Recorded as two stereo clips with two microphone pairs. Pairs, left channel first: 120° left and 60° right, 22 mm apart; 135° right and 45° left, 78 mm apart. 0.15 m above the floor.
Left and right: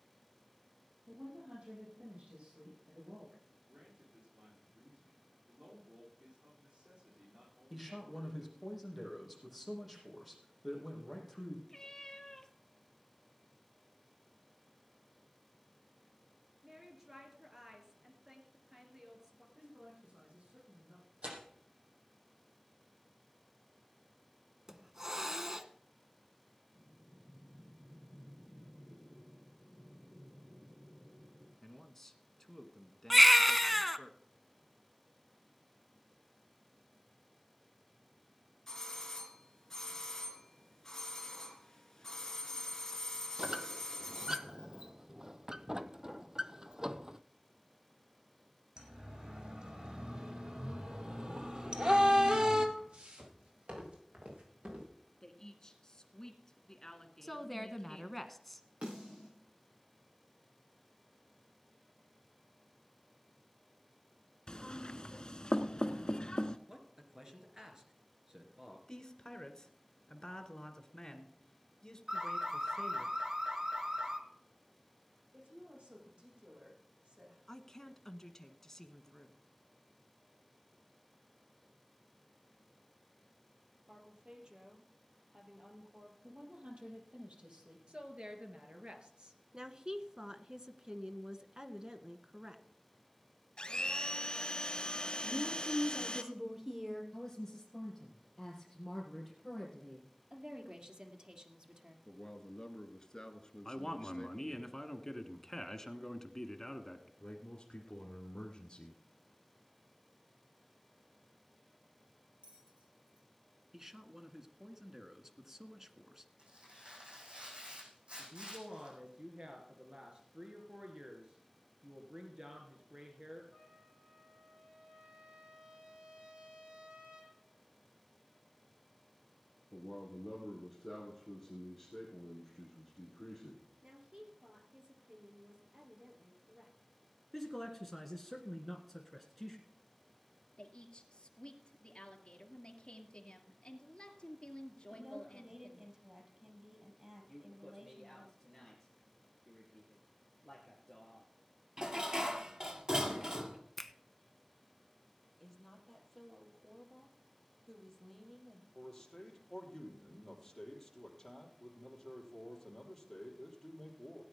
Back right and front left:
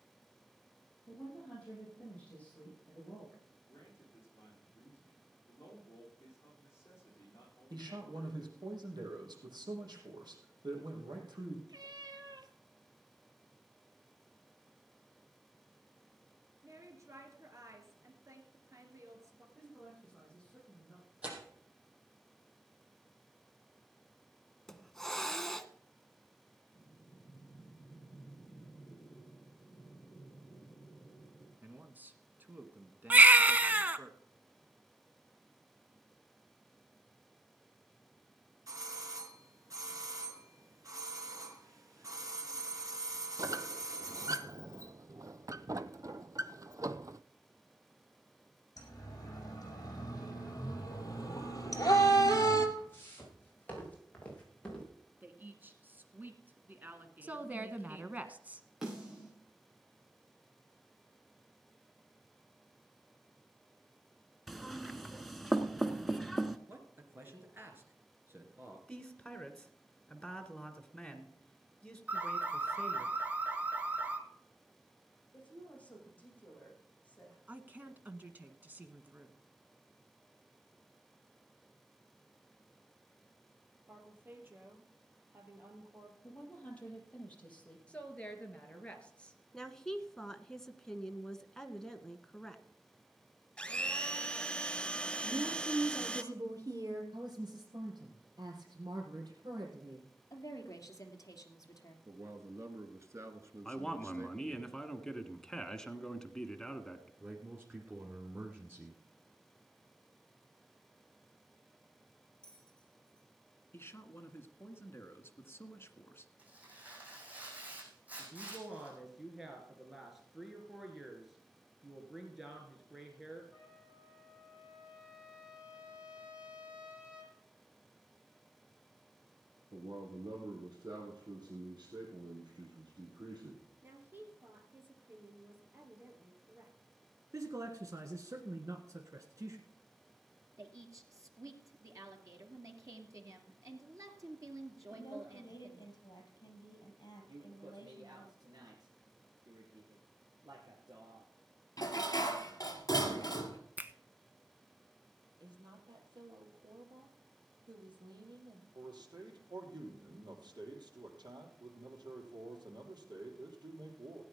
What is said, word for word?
But when the hunter had finished his sleep, it awoke. Granted this line of reason, the lone wolf is of necessity not only... He shot one of his poisoned arrows with so much force that it went right through... Mary dried her eyes and thanked the kindly old spot. Physical exercise is certainly not... And once, two of them danced together in the So there the matter rests. What a question to ask, said Bob. These pirates, a bad lot of men, used to wait for failure. If you are so particular, said I can't undertake to see him through. Barkilphedro, having uncorked. When the hunter had finished his sleep, so there the matter rests. Now he thought his opinion was evidently correct. Nothings are visible here. How is Missus Thornton? Asked Margaret hurriedly. A very gracious invitation was returned. But while the number of establishments... I want my money, and if I don't get it in cash, I'm going to beat it out of that. Like most people in an emergency. He shot one of his poisoned arrows with so much force. If you go on as you have for the last three or four years, you will bring down his gray hair. But while the number of establishments in these staple industries was decreasing. Now he thought his opinion was evidently correct. Physical exercise is certainly not such restitution. They each squeaked the alligator when they came to him and left him feeling joyful and creative intellect can be an act you in relation. You put me out tonight, he repeated, like a dog. Is not that fellow Corva, who is leaning and... For a state or union of states to attack with military force another state is to make war.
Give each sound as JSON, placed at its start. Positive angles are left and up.
{"t": 1.1, "sound": "a woman speaking", "azimuth_deg": -65, "distance_m": 7.0}
{"t": 3.7, "sound": "a man speaking", "azimuth_deg": -80, "distance_m": 9.0}
{"t": 7.7, "sound": "a man speaking", "azimuth_deg": 25, "distance_m": 5.0}
{"t": 11.7, "sound": "a cat meowing", "azimuth_deg": 55, "distance_m": 1.4}
{"t": 16.6, "sound": "a woman speaking", "azimuth_deg": 5, "distance_m": 2.0}
{"t": 19.6, "sound": "a man speaking", "azimuth_deg": -60, "distance_m": 6.0}
{"t": 21.2, "sound": "tearing paper", "azimuth_deg": -30, "distance_m": 5.0}
{"t": 24.7, "sound": "a hiss", "azimuth_deg": -65, "distance_m": 0.9}
{"t": 26.7, "sound": "breathing", "azimuth_deg": -80, "distance_m": 5.5}
{"t": 31.6, "sound": "a man speaking", "azimuth_deg": 65, "distance_m": 1.5}
{"t": 33.1, "sound": "a baby crying", "azimuth_deg": 35, "distance_m": 0.8}
{"t": 38.7, "sound": "a doorbell", "azimuth_deg": 55, "distance_m": 3.0}
{"t": 43.4, "sound": "a squeak", "azimuth_deg": 0, "distance_m": 0.6}
{"t": 48.8, "sound": "a siren", "azimuth_deg": -100, "distance_m": 5.5}
{"t": 52.8, "sound": "footsteps", "azimuth_deg": -75, "distance_m": 8.0}
{"t": 55.2, "sound": "a woman speaking", "azimuth_deg": 90, "distance_m": 1.8}
{"t": 57.2, "sound": "a woman speaking", "azimuth_deg": 45, "distance_m": 1.0}
{"t": 58.8, "sound": "a snare drum", "azimuth_deg": -40, "distance_m": 7.0}
{"t": 64.5, "sound": "knocking", "azimuth_deg": 135, "distance_m": 0.9}
{"t": 66.7, "sound": "a man speaking", "azimuth_deg": -10, "distance_m": 2.5}
{"t": 68.9, "sound": "a man speaking", "azimuth_deg": 145, "distance_m": 1.6}
{"t": 72.1, "sound": "an alarm", "azimuth_deg": -20, "distance_m": 1.8}
{"t": 75.3, "sound": "a woman speaking", "azimuth_deg": -65, "distance_m": 8.5}
{"t": 77.5, "sound": "a woman speaking", "azimuth_deg": 70, "distance_m": 1.1}
{"t": 83.9, "sound": "a woman speaking", "azimuth_deg": -15, "distance_m": 3.5}
{"t": 86.2, "sound": "a woman speaking", "azimuth_deg": -65, "distance_m": 4.5}
{"t": 87.9, "sound": "a woman speaking", "azimuth_deg": -65, "distance_m": 3.0}
{"t": 89.5, "sound": "a woman speaking", "azimuth_deg": -60, "distance_m": 1.3}
{"t": 93.6, "sound": "a blender", "azimuth_deg": 150, "distance_m": 1.3}
{"t": 95.2, "sound": "a woman speaking", "azimuth_deg": 10, "distance_m": 3.5}
{"t": 97.1, "sound": "a woman speaking", "azimuth_deg": 30, "distance_m": 4.0}
{"t": 100.3, "sound": "a woman speaking", "azimuth_deg": -95, "distance_m": 2.5}
{"t": 102.0, "sound": "a man speaking", "azimuth_deg": 75, "distance_m": 1.8}
{"t": 103.7, "sound": "a man speaking", "azimuth_deg": 155, "distance_m": 1.2}
{"t": 107.2, "sound": "a man speaking", "azimuth_deg": 100, "distance_m": 2.0}
{"t": 112.4, "sound": "a bell", "azimuth_deg": -60, "distance_m": 4.0}
{"t": 113.7, "sound": "a man speaking", "azimuth_deg": -110, "distance_m": 1.4}
{"t": 116.4, "sound": "tearing paper", "azimuth_deg": -25, "distance_m": 5.5}
{"t": 118.2, "sound": "a woman speaking", "azimuth_deg": -45, "distance_m": 2.5}
{"t": 123.5, "sound": "a trumpet", "azimuth_deg": -30, "distance_m": 6.0}
{"t": 129.7, "sound": "a man speaking", "azimuth_deg": 30, "distance_m": 3.5}
{"t": 133.8, "sound": "a woman speaking", "azimuth_deg": -15, "distance_m": 3.0}
{"t": 137.3, "sound": "a man speaking", "azimuth_deg": 35, "distance_m": 1.5}
{"t": 140.6, "sound": "a woman speaking", "azimuth_deg": 80, "distance_m": 2.5}
{"t": 144.9, "sound": "a woman speaking", "azimuth_deg": -110, "distance_m": 3.0}
{"t": 147.3, "sound": "a man speaking", "azimuth_deg": 30, "distance_m": 3.0}
{"t": 151.8, "sound": "dishes clattering", "azimuth_deg": -105, "distance_m": 2.0}
{"t": 153.8, "sound": "a finger snap", "azimuth_deg": 50, "distance_m": 0.8}
{"t": 155.4, "sound": "a woman speaking", "azimuth_deg": 30, "distance_m": 3.5}
{"t": 158.8, "sound": "a man speaking", "azimuth_deg": 50, "distance_m": 4.0}